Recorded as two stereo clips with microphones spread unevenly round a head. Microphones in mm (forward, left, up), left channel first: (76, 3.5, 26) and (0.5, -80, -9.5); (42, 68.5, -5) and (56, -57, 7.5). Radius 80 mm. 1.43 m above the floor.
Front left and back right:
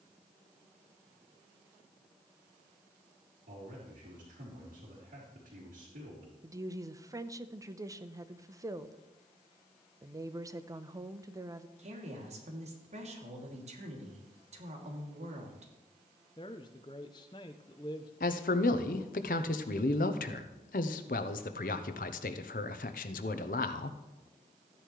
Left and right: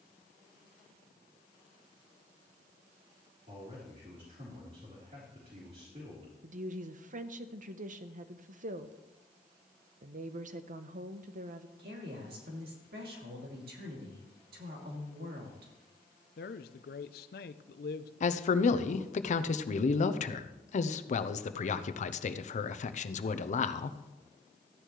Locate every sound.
3.5 s a man speaking: 135° right, 3.5 m
6.4 s a woman speaking: 65° right, 0.8 m
11.8 s a woman speaking: 110° right, 2.5 m
16.4 s a man speaking: 115° left, 0.5 m
18.2 s a man speaking: 80° left, 0.7 m